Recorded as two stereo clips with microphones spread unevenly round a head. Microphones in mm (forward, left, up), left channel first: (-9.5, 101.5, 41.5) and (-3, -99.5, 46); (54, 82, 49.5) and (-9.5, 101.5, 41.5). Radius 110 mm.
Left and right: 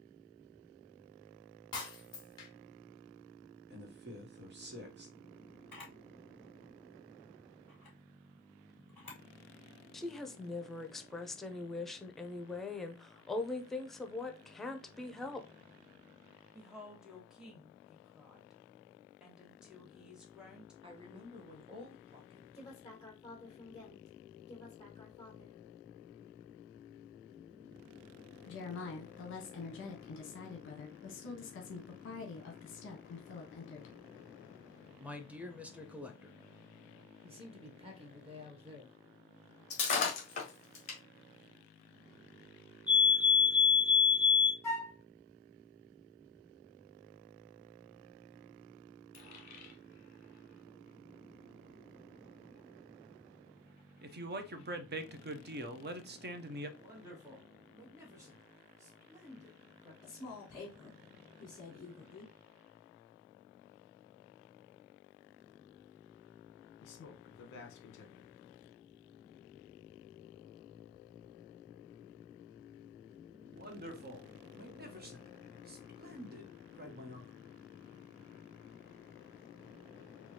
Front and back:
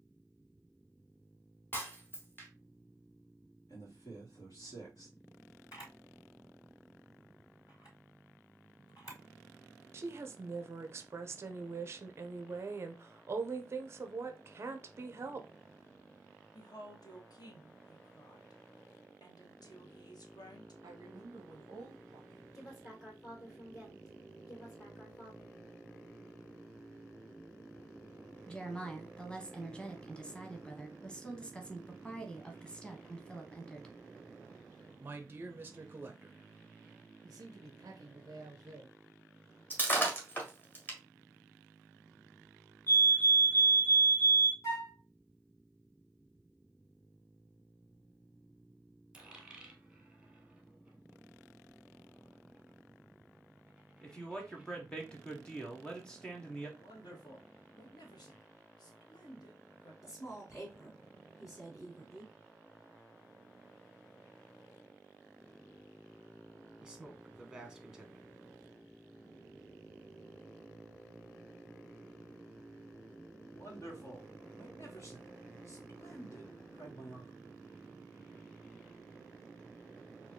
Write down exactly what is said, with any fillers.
in the fifth or sixth. She has never expressed any wish in any way and only thinks of what can't be helped. Behold your king, he cried, and until he is grown to... I remember when old walking. Give us back our father from Ghent. Give us back our father. Jeremiah, the less energetic and decided brother, was still discussing the propriety of the step when Philip entered. My dear Mister Collector. He seemed to be packing the day I was there. If you like your bread baked a good deal, let it stand in the... Wonderful. Magnificent. Splendid. A small paper, he said eagerly. He smoked with a vast contentment. Wonderful. Magnificent. Splendid, cried my uncle.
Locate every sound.
1.7 s breaking glass: 25° left, 0.9 m
3.7 s a man speaking: 55° right, 1.1 m
5.7 s a camera shutter: 10° left, 2.5 m
9.9 s a woman speaking: straight behind, 0.5 m
16.5 s a woman speaking: straight ahead, 1.0 m
20.8 s a woman speaking: 150° right, 1.0 m
22.5 s a woman speaking: 15° left, 2.5 m
28.5 s a woman speaking: 60° left, 1.1 m
35.0 s a man speaking: 170° right, 0.7 m
37.2 s a man speaking: 150° right, 0.8 m
39.7 s breaking glass: 35° left, 1.4 m
42.9 s a fire alarm: 10° right, 1.2 m
44.6 s a flute: 15° left, 1.5 m
49.1 s a dropped coin: 80° left, 1.2 m
54.0 s a man speaking: 95° right, 0.6 m
56.8 s a man speaking: 10° right, 1.1 m
60.0 s a woman speaking: 15° left, 2.5 m
66.8 s a man speaking: 70° left, 1.0 m
73.5 s a man speaking: 60° right, 1.0 m